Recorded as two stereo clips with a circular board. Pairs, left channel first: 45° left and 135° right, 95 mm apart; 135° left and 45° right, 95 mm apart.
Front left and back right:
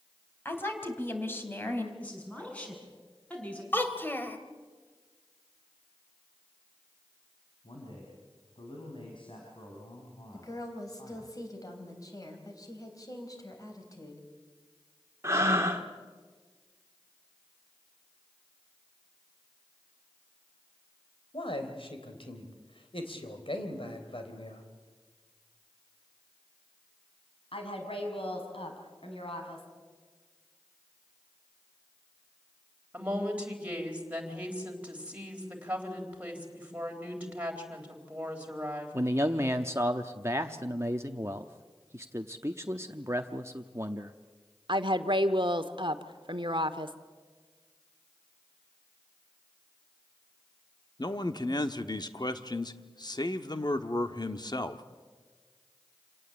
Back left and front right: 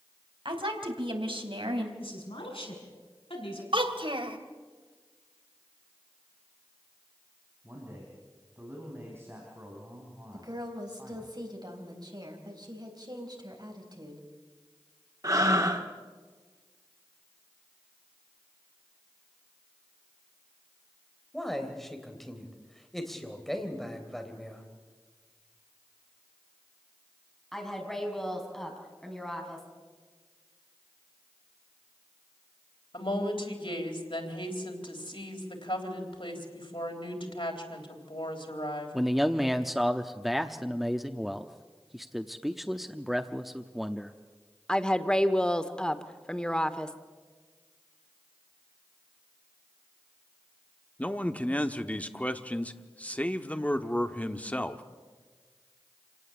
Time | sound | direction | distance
0.5 | a woman speaking | 20° right | 3.5 m
2.0 | a woman speaking | 120° left | 6 m
3.7 | a child speaking | 20° right | 2 m
7.6 | a man speaking | 20° left | 4.5 m
10.3 | a woman speaking | 5° right | 4 m
15.2 | breathing | 85° right | 1.7 m
21.3 | a man speaking | 50° left | 3 m
27.5 | a woman speaking | 50° left | 5 m
32.9 | a woman speaking | 150° left | 3.5 m
38.9 | a man speaking | 130° right | 0.7 m
44.7 | a woman speaking | 145° right | 1.2 m
51.0 | a man speaking | 65° left | 1.1 m